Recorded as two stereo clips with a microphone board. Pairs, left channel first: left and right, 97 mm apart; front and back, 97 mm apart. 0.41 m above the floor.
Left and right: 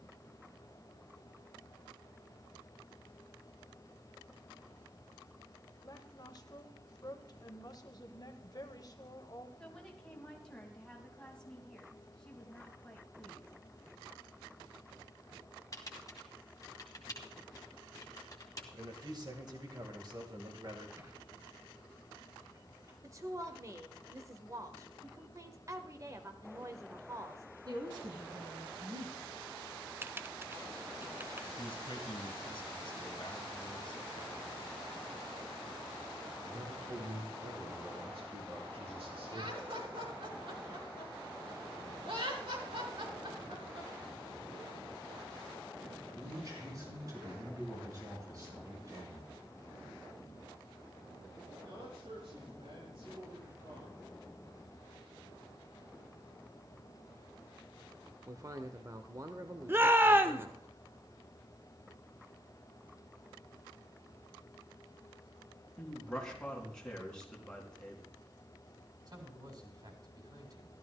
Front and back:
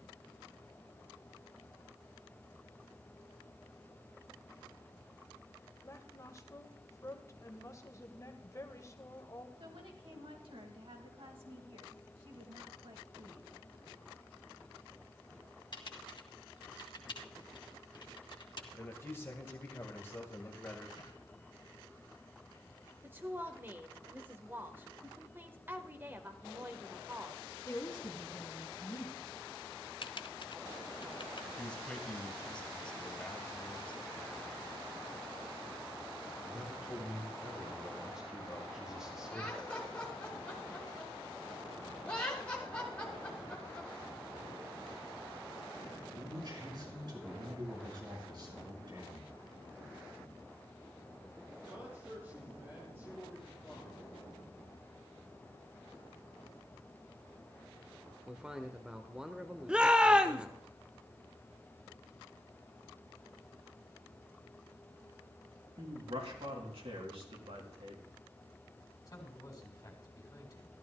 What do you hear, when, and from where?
5.8 s a woman speaking: 50° left, 1.4 m
9.6 s a woman speaking: 170° left, 2.5 m
15.7 s typing on a keyboard: 35° left, 1.8 m
18.7 s a man speaking: 60° right, 2.5 m
21.0 s a sliding door: 40° right, 2.5 m
23.0 s a woman speaking: 125° right, 1.3 m
27.6 s a woman speaking: 50° right, 4.5 m
30.0 s typing on a keyboard: 25° right, 0.6 m
31.6 s a man speaking: 75° left, 2 m
36.5 s a man speaking: 95° right, 5 m
39.3 s laughter: 80° right, 5.5 m
46.1 s a man speaking: 140° right, 5 m
51.6 s a man speaking: 115° right, 7.5 m
58.3 s a man speaking: 105° right, 0.9 m
59.7 s a shout: 115° right, 0.9 m
65.8 s a man speaking: 170° left, 3.5 m
69.1 s a man speaking: 50° right, 4.5 m